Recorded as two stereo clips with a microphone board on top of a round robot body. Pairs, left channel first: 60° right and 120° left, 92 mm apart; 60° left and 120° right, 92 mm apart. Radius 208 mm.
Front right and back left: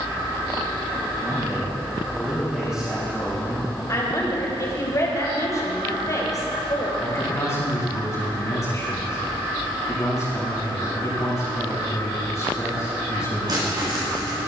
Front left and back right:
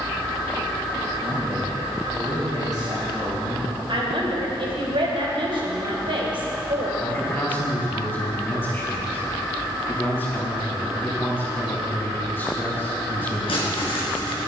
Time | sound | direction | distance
1.2 | a man speaking | 155° right | 5 m
3.9 | a woman speaking | 110° right | 3 m
7.0 | a man speaking | 5° right | 5 m
13.5 | writing | 75° left | 3.5 m